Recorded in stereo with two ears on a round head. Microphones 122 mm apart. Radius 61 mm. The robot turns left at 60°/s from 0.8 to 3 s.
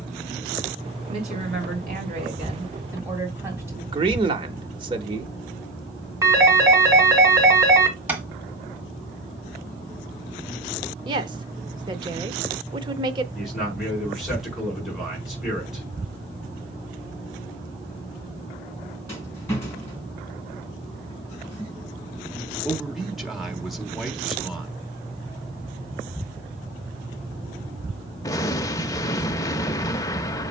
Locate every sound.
1.1 s a woman speaking: 45° right, 3 m; by 3.8 s 160° right, 3 m
3.9 s a man speaking: 35° right (ahead or behind), 1.0 m
6.2 s a phone ringing: 20° right (ahead or behind), 2.0 m
8.1 s tapping: 10° right (ahead or behind), 1.9 m
11.1 s a woman speaking: 35° right (ahead or behind), 0.9 m
13.3 s a man speaking: 5° right (ahead or behind), 5 m
19.1 s a rattle: 20° left (ahead or behind), 4 m
22.6 s a man speaking: centre (ahead or behind), 1.2 m
28.2 s an explosion: 25° left (ahead or behind), 0.5 m